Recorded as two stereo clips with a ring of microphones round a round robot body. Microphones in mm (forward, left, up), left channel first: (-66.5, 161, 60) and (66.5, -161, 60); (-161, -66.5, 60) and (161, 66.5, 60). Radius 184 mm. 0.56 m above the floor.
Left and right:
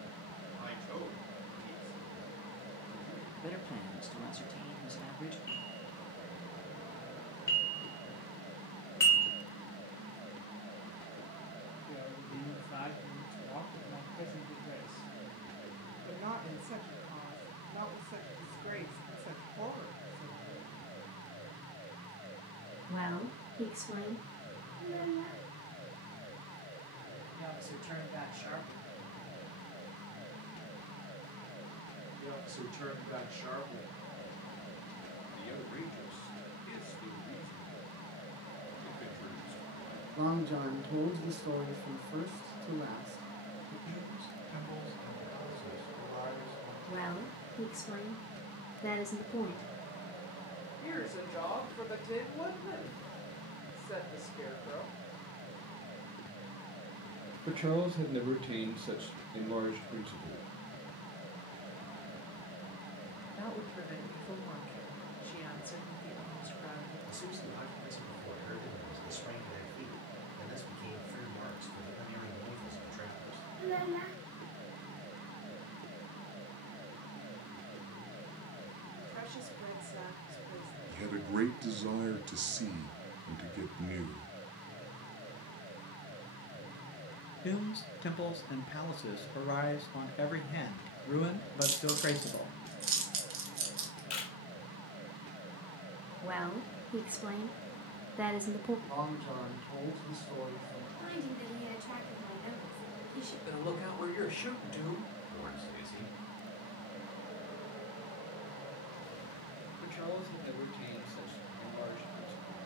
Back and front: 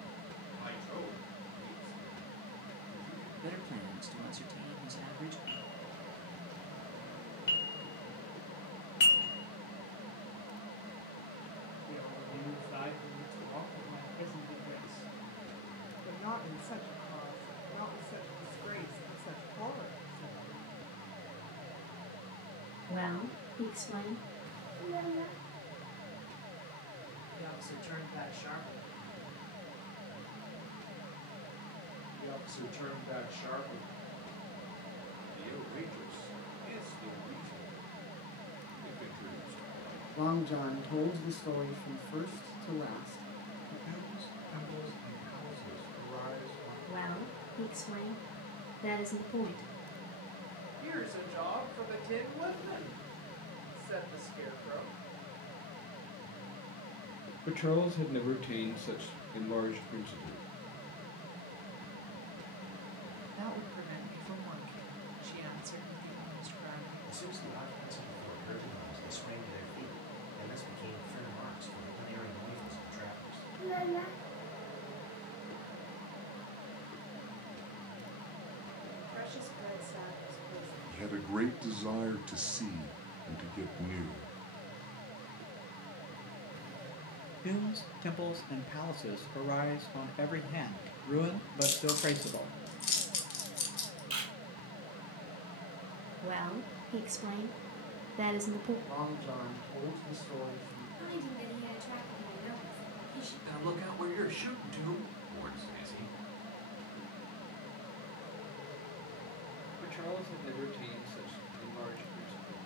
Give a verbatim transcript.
What are plans to ascertain his average? Well, we move five minutes to walk in my pleasant embrace. But not in such a cause, not with such disgrace and such horror, said I. Well, he explained. The officer turned back sharply. The officer turned back sharply. The outrageous is the reasonable. If introduced. Long John told the story from first to last. The inns, temples, and houses arise on. Well, he explained, that isn't the point. Here's a job for the Tin Woodman, said the Scarecrow. But Charles had never attained such enlarged principle. That would prevent me from working, she answered with the utmost gravity. It seems to be occupancy before turbulence, they sprang to their feet, and this became fair marks for the unerring movements of trappers. La la. Precious bread sack was placed. He had a great desire to see and to get near. Tombs, temples, and palaces arise on every hand, ruined but still traceable. Well, he explained, that isn't the point. Long John told the story from finding that he had attracted my notice. You should better look out where you're shooting to, warned Stacy. But Charles had never attained such enlarged principle.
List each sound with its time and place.
0.6 s a man speaking: 90° right, 2.5 m
3.4 s a man speaking: 30° left, 0.6 m
5.5 s a bell: 175° right, 1.4 m
11.9 s a woman speaking: 170° left, 1.2 m
16.1 s a woman speaking: 105° right, 0.7 m
22.9 s a woman speaking: 120° right, 1.2 m
24.8 s a child speaking: 40° right, 0.7 m
27.3 s a woman speaking: 105° right, 2 m
32.1 s a woman speaking: 115° right, 1.8 m
35.4 s a man speaking: 75° left, 1.1 m
40.2 s a man speaking: 110° right, 0.8 m
43.9 s a man speaking: 125° right, 2.5 m
46.9 s a woman speaking: straight behind, 0.9 m
50.8 s a woman speaking: 35° left, 1.2 m
57.5 s a man speaking: 125° right, 0.7 m
63.3 s a woman speaking: 30° left, 0.9 m
67.1 s a man speaking: 120° right, 2.5 m
73.6 s a child speaking: 85° right, 0.6 m
79.0 s a woman speaking: 35° right, 1.0 m
80.9 s a man speaking: 60° right, 0.7 m
87.4 s a man speaking: 150° left, 0.7 m
91.6 s chewing: 120° right, 1.0 m
94.1 s a camera shutter: 100° left, 1.8 m
96.2 s a woman speaking: 10° left, 0.6 m
98.9 s a man speaking: 75° right, 2.5 m
101.0 s a woman speaking: 105° right, 2.5 m
103.5 s a man speaking: 65° left, 1.7 m
109.8 s a man speaking: 115° left, 1.4 m